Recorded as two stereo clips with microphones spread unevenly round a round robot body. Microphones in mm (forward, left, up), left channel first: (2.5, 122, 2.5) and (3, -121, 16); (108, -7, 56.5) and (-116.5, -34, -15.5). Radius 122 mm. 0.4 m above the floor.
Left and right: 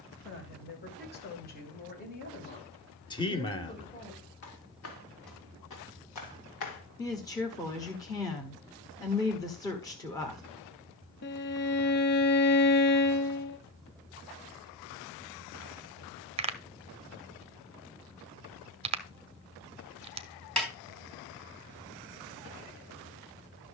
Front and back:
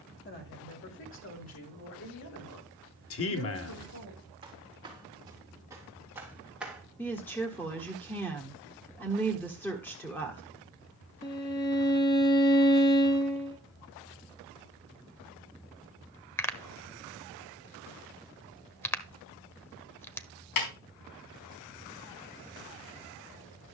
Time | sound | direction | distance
0.2 | a woman speaking | 60° left | 2.5 m
3.1 | a man speaking | 30° left | 1.0 m
4.4 | footsteps | 115° left | 3 m
7.0 | a woman speaking | 120° left | 1.4 m
11.2 | a violin | 80° left | 1.3 m
16.4 | a pop | 105° right | 0.8 m
20.6 | a snare drum | 5° left | 3 m